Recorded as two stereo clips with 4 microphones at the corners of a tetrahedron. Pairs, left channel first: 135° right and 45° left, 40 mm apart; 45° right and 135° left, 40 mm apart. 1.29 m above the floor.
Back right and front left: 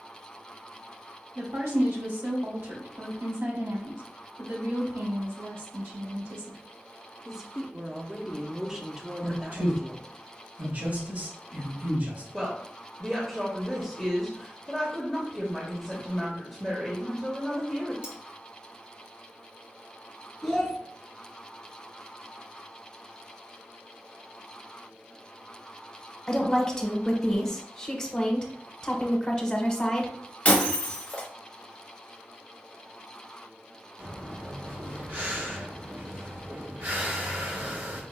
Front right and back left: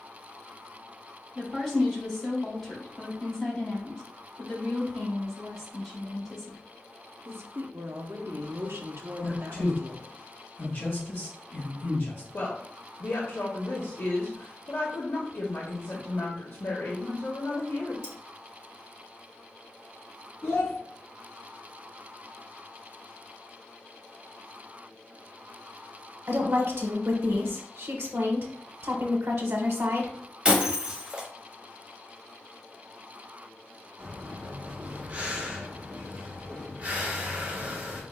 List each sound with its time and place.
1.4 s a woman speaking: 35° left, 2.5 m
7.2 s a woman speaking: 120° left, 0.8 m
9.2 s a man speaking: straight ahead, 2.5 m
12.3 s a woman speaking: 40° right, 1.0 m
18.0 s cutlery clinking: 20° right, 1.3 m
20.4 s a child speaking: 35° right, 1.1 m
26.3 s a woman speaking: 145° left, 1.1 m
30.4 s breaking glass: 170° right, 0.8 m
34.0 s breathing: 80° left, 1.3 m